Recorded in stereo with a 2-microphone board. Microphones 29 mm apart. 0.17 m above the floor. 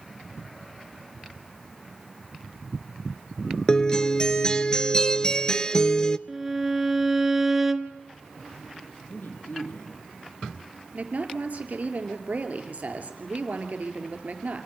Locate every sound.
3.7 s a guitar: 25° left (ahead or behind), 0.5 m
6.3 s a violin: 10° right (ahead or behind), 1.5 m
9.1 s a man speaking: 80° left, 7 m
10.9 s a woman speaking: 55° right (ahead or behind), 4 m